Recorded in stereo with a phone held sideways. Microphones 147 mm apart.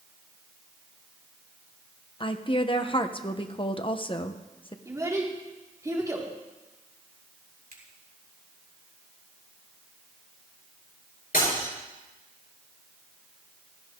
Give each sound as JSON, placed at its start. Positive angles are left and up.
{"t": 2.2, "sound": "a woman speaking", "side_deg": 35, "distance_m": 1.0}
{"t": 4.8, "sound": "a child speaking", "side_deg": -25, "distance_m": 3.5}
{"t": 7.7, "sound": "a finger snap", "side_deg": -80, "distance_m": 3.5}
{"t": 11.3, "sound": "breaking glass", "side_deg": 80, "distance_m": 7.5}